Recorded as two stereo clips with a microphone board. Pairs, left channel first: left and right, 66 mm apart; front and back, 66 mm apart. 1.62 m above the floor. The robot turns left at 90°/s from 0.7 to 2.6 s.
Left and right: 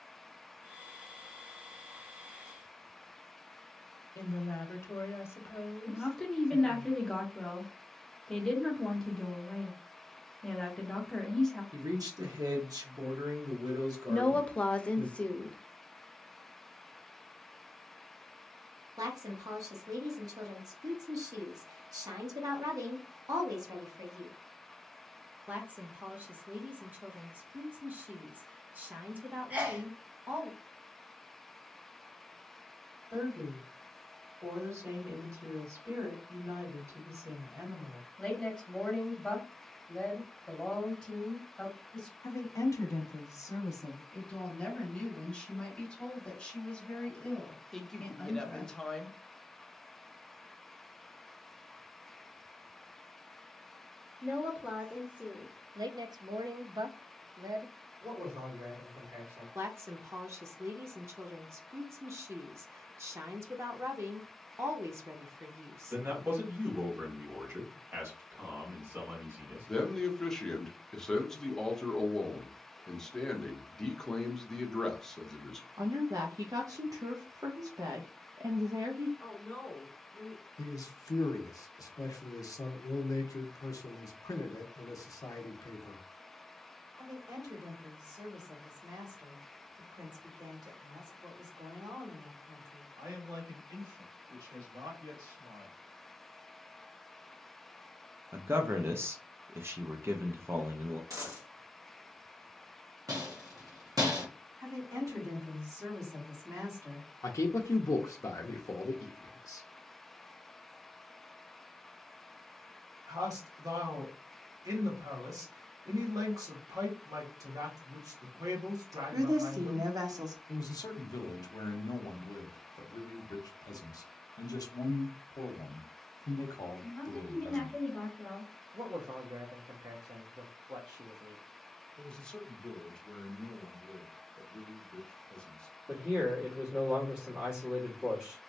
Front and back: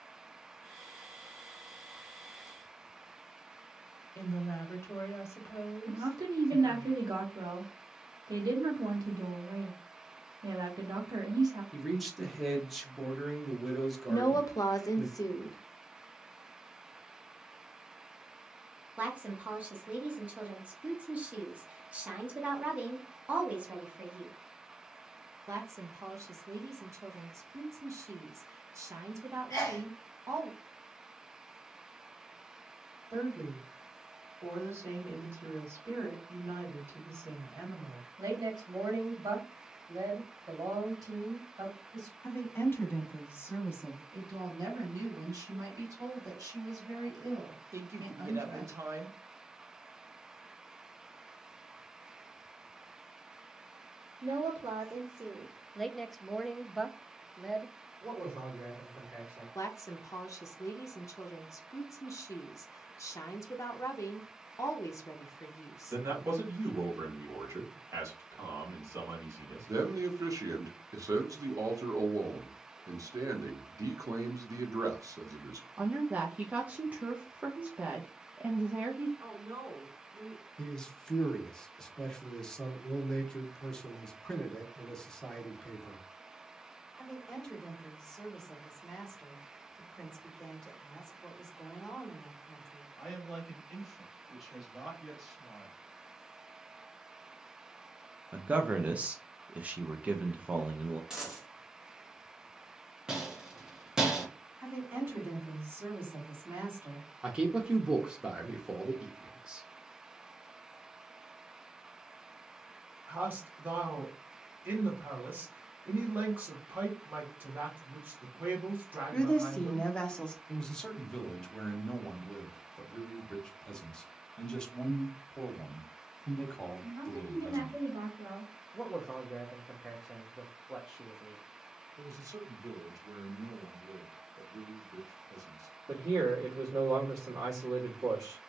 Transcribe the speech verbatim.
In the laboratory, I suppose? Often even after they got well, they did not want to go away. They let the doctor in his house. He reached the hedge bordering the widow's No garden. applause The ensued. Wax and polishes ladies' and children's boots and shoes, shines without rubbing, always ready for you. Wax and polishes ladies' and children's boots and shoes, shines without rubbing, always. Thirdly, four of the same immaterial spirit united to the same animal. Late next morning, Buck led the long team up the street. Having entered into the service of the doll never knew when she might be told that she was very ill. Think you can get up in time? No applause ensued. Late next morning, Buck led. What was all the random contraction? Wax and polishes ladies' and children's boots and shoes, shines without rubbing, always ready for use. Then that wasn't you over in the orchard? Asked Tom in some uneasiness. Then the officiant ascends the altar alone, and standing declaims the address as it is. Under that he got some turf for his bed, and there he... Oh no, you... He is furious, especially as some ill-natured person has printed it in a society paper. Having entered into the service of his master, the prince began to ask what was going on in that country. I am like an infant which has not yet smiled. A governess, if she were given to falling in love. Having entered into the service of his master, I keep a few books by me for the evenings. Hast thou, in the palace, any lengths of pipe like to that which the Quabos drag behind them? Through the sea, no vessels. There was a certain village wherein no one lived, but really rich peasants, and just one poor woman, whom they called the little peasant. After they got well. What was Ogret in comparison with what she was like? There was a certain village wherein no one lived, but really rich peasants. But here it was no longer some isolated bush,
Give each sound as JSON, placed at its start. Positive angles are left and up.
{"t": 4.2, "sound": "a woman speaking", "azimuth_deg": 40, "distance_m": 0.8}
{"t": 5.9, "sound": "a woman speaking", "azimuth_deg": 170, "distance_m": 1.0}
{"t": 11.7, "sound": "a man speaking", "azimuth_deg": -90, "distance_m": 1.2}
{"t": 14.1, "sound": "a woman speaking", "azimuth_deg": 20, "distance_m": 0.6}
{"t": 19.0, "sound": "a woman speaking", "azimuth_deg": -110, "distance_m": 1.2}
{"t": 25.5, "sound": "a woman speaking", "azimuth_deg": -150, "distance_m": 0.8}
{"t": 29.5, "sound": "a sneeze", "azimuth_deg": -35, "distance_m": 1.1}
{"t": 33.1, "sound": "a woman speaking", "azimuth_deg": -130, "distance_m": 2.5}
{"t": 38.2, "sound": "a woman speaking", "azimuth_deg": 175, "distance_m": 1.9}
{"t": 42.2, "sound": "a woman speaking", "azimuth_deg": 50, "distance_m": 1.0}
{"t": 44.1, "sound": "a woman speaking", "azimuth_deg": 165, "distance_m": 2.0}
{"t": 47.7, "sound": "a woman speaking", "azimuth_deg": 170, "distance_m": 0.7}
{"t": 54.2, "sound": "a woman speaking", "azimuth_deg": -160, "distance_m": 1.6}
{"t": 55.8, "sound": "a woman speaking", "azimuth_deg": -90, "distance_m": 0.6}
{"t": 58.0, "sound": "a man speaking", "azimuth_deg": -130, "distance_m": 2.5}
{"t": 59.5, "sound": "a woman speaking", "azimuth_deg": -40, "distance_m": 0.6}
{"t": 65.9, "sound": "a man speaking", "azimuth_deg": -140, "distance_m": 2.0}
{"t": 69.7, "sound": "a man speaking", "azimuth_deg": 170, "distance_m": 0.9}
{"t": 75.8, "sound": "a woman speaking", "azimuth_deg": -110, "distance_m": 0.5}
{"t": 79.2, "sound": "a woman speaking", "azimuth_deg": 165, "distance_m": 1.8}
{"t": 80.6, "sound": "a man speaking", "azimuth_deg": 80, "distance_m": 0.9}
{"t": 87.0, "sound": "a woman speaking", "azimuth_deg": -80, "distance_m": 1.8}
{"t": 93.0, "sound": "a man speaking", "azimuth_deg": -90, "distance_m": 2.0}
{"t": 98.3, "sound": "a man speaking", "azimuth_deg": -120, "distance_m": 0.5}
{"t": 101.1, "sound": "a dropped coin", "azimuth_deg": -105, "distance_m": 1.7}
{"t": 103.1, "sound": "a rattle", "azimuth_deg": -100, "distance_m": 1.2}
{"t": 104.6, "sound": "a woman speaking", "azimuth_deg": -120, "distance_m": 2.5}
{"t": 107.2, "sound": "a man speaking", "azimuth_deg": 105, "distance_m": 0.6}
{"t": 113.1, "sound": "a man speaking", "azimuth_deg": -120, "distance_m": 1.5}
{"t": 119.1, "sound": "a woman speaking", "azimuth_deg": -75, "distance_m": 0.9}
{"t": 120.5, "sound": "a man speaking", "azimuth_deg": 75, "distance_m": 0.8}
{"t": 126.8, "sound": "a woman speaking", "azimuth_deg": 165, "distance_m": 1.9}
{"t": 128.7, "sound": "a man speaking", "azimuth_deg": -95, "distance_m": 0.7}
{"t": 132.0, "sound": "a man speaking", "azimuth_deg": 165, "distance_m": 1.1}
{"t": 135.9, "sound": "a man speaking", "azimuth_deg": -165, "distance_m": 1.5}